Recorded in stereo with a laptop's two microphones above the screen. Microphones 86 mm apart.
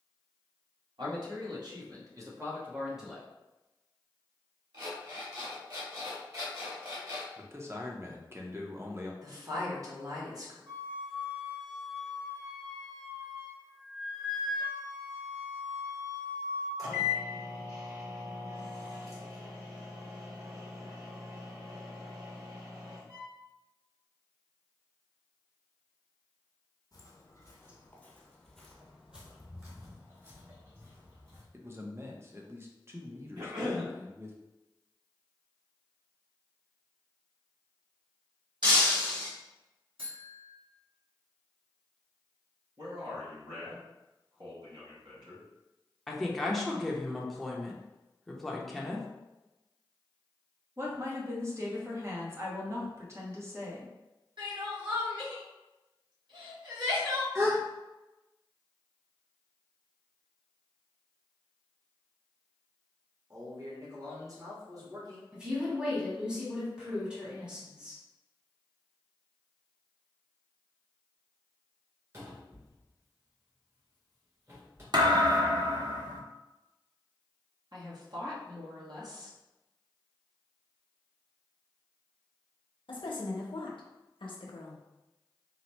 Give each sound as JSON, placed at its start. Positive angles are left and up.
{"t": 1.0, "sound": "a man speaking", "side_deg": -60, "distance_m": 1.4}
{"t": 4.7, "sound": "an alarm clock", "side_deg": -50, "distance_m": 1.7}
{"t": 7.4, "sound": "a man speaking", "side_deg": -30, "distance_m": 0.7}
{"t": 9.2, "sound": "a woman speaking", "side_deg": -45, "distance_m": 1.3}
{"t": 10.7, "sound": "a flute", "side_deg": -60, "distance_m": 1.6}
{"t": 16.8, "sound": "a microwave", "side_deg": -40, "distance_m": 1.4}
{"t": 23.1, "sound": "a violin", "side_deg": -40, "distance_m": 1.6}
{"t": 26.9, "sound": "footsteps", "side_deg": 40, "distance_m": 1.2}
{"t": 31.5, "sound": "a man speaking", "side_deg": -30, "distance_m": 0.5}
{"t": 33.4, "sound": "a cough", "side_deg": -55, "distance_m": 1.7}
{"t": 38.6, "sound": "breaking glass", "side_deg": -65, "distance_m": 1.1}
{"t": 40.0, "sound": "a buzzer", "side_deg": -85, "distance_m": 1.7}
{"t": 42.8, "sound": "a man speaking", "side_deg": -70, "distance_m": 1.7}
{"t": 46.1, "sound": "a woman speaking", "side_deg": 0, "distance_m": 0.7}
{"t": 50.8, "sound": "a woman speaking", "side_deg": -35, "distance_m": 0.9}
{"t": 54.4, "sound": "crying", "side_deg": -65, "distance_m": 1.7}
{"t": 57.4, "sound": "a gasp", "side_deg": -35, "distance_m": 0.8}
{"t": 63.3, "sound": "a man speaking", "side_deg": -45, "distance_m": 1.2}
{"t": 65.3, "sound": "a woman speaking", "side_deg": -10, "distance_m": 1.1}
{"t": 72.1, "sound": "a cupboard door", "side_deg": -40, "distance_m": 1.9}
{"t": 74.9, "sound": "a thud", "side_deg": -60, "distance_m": 0.6}
{"t": 77.7, "sound": "a woman speaking", "side_deg": -55, "distance_m": 1.1}
{"t": 82.9, "sound": "a woman speaking", "side_deg": 75, "distance_m": 0.8}